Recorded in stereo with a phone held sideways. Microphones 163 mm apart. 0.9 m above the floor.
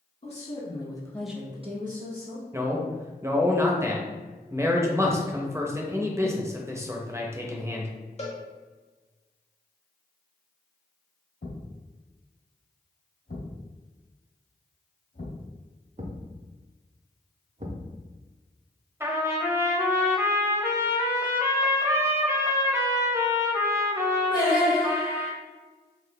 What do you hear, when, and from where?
0.2 s a woman speaking: 45° left (ahead or behind), 1.5 m; by 2.4 s 75° right (ahead or behind), 1.2 m
2.5 s a man speaking: 15° right (ahead or behind), 0.6 m
8.2 s a cowbell: 45° left (ahead or behind), 0.8 m
11.4 s a thud: 80° left, 1.8 m
16.0 s a thud: 45° right (ahead or behind), 0.6 m
19.0 s a trumpet: 15° right (ahead or behind), 0.7 m
24.3 s singing: 30° left (ahead or behind), 1.2 m